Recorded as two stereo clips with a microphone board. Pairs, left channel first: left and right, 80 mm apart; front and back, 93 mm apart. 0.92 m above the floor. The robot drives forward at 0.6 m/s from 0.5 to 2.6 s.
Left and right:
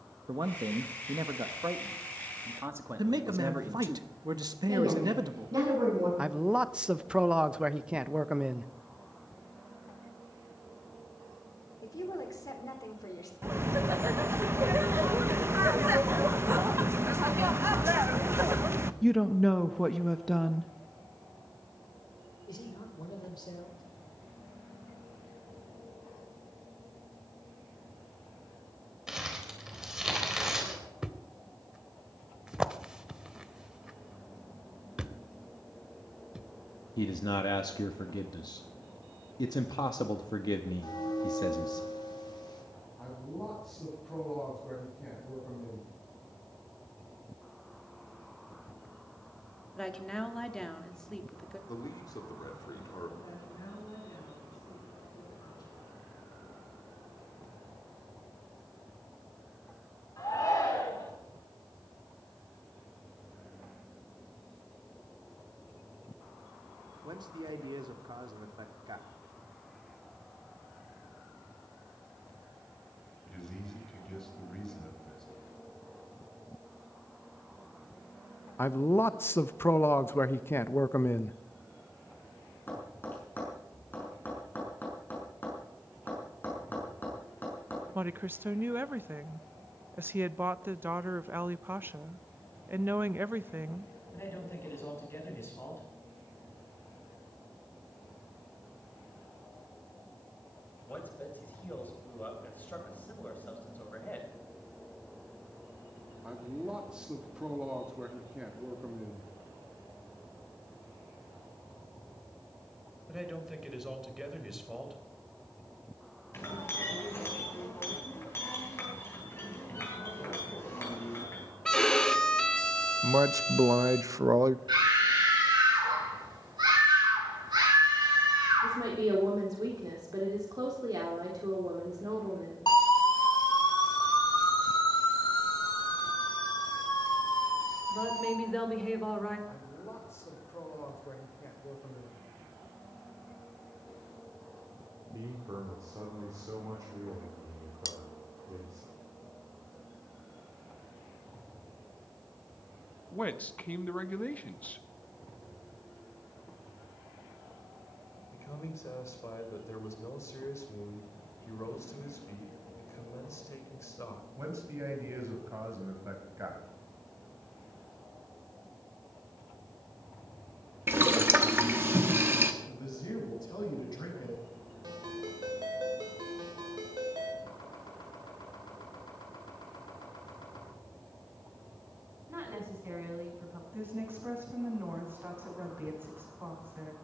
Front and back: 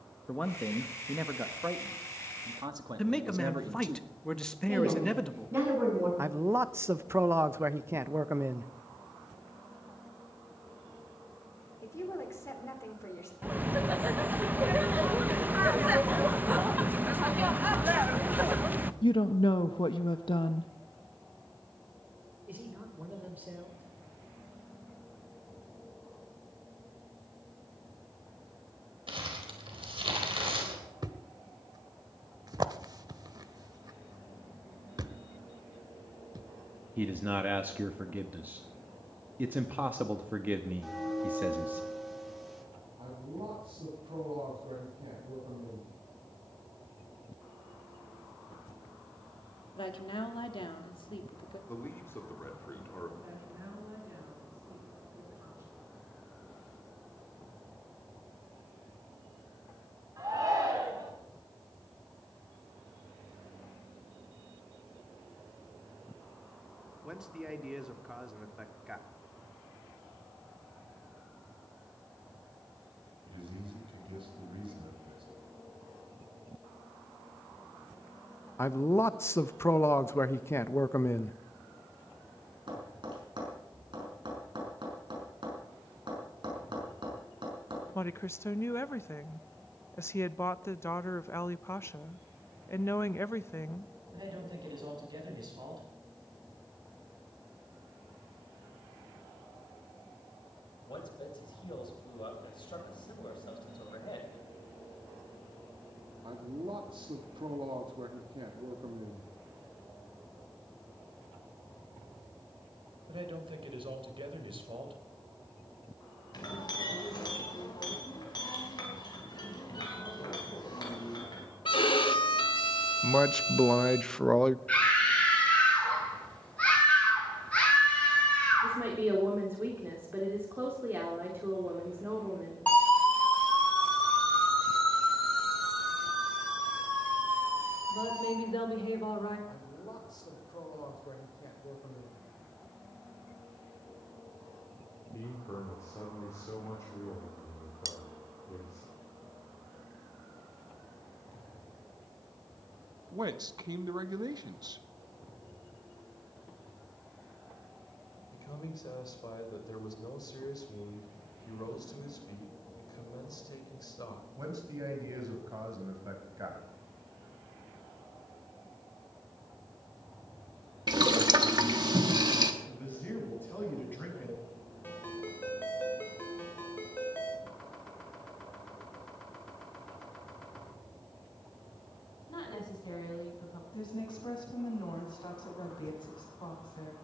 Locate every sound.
0.3 s a man speaking: 75° right, 0.9 m; by 4.0 s 145° right, 1.3 m
3.0 s a man speaking: 80° right, 1.2 m
4.7 s a woman speaking: 120° right, 9.5 m
6.2 s a man speaking: 150° right, 0.7 m
11.8 s a woman speaking: 55° left, 3 m
13.4 s laughter: 120° right, 0.8 m
19.0 s a woman speaking: 5° left, 0.7 m
22.5 s a man speaking: 110° left, 3 m
29.1 s crumpling: 170° right, 4 m
31.0 s a thud: 165° right, 0.9 m
37.0 s a man speaking: 110° left, 1.0 m
40.8 s a bell: 90° left, 2.5 m
43.0 s a man speaking: 175° left, 5.5 m
49.8 s a woman speaking: 10° left, 2 m
51.7 s a man speaking: 60° left, 2.5 m
53.2 s a woman speaking: 120° left, 9 m
60.2 s a shout: 130° left, 7 m
67.0 s a man speaking: 100° right, 1.7 m
73.3 s a man speaking: 175° left, 5.5 m
78.6 s a man speaking: 45° left, 0.6 m
82.7 s tapping: 155° left, 6 m
88.0 s a woman speaking: 45° right, 0.5 m
94.1 s a man speaking: 145° left, 7 m
100.8 s a man speaking: 25° left, 5 m
106.2 s a man speaking: 165° right, 1.9 m
113.1 s a man speaking: 175° right, 3.5 m
116.3 s a clink: 35° left, 4.5 m
121.7 s a violin: 10° left, 1.1 m
123.0 s a man speaking: 80° right, 0.5 m
124.7 s a scream: 75° right, 9.5 m
128.6 s a woman speaking: 115° right, 3 m
132.7 s a siren: 70° left, 9 m; by 138.4 s 140° left, 3 m
137.9 s a woman speaking: 10° left, 3.5 m
139.5 s a man speaking: 40° left, 4.5 m
145.1 s a man speaking: 50° right, 3.5 m
147.8 s cutlery clinking: 130° left, 0.5 m
153.1 s a man speaking: 155° left, 0.9 m
158.3 s a man speaking: 40° left, 3.5 m
164.4 s a man speaking: 135° right, 4.5 m
170.9 s boiling: 145° right, 1.4 m
172.7 s a man speaking: 70° left, 7 m
174.8 s a ringtone: 65° right, 2.5 m
177.5 s chopping: 80° left, 9.5 m
182.3 s a woman speaking: 35° right, 7 m
183.7 s a woman speaking: 30° right, 6.5 m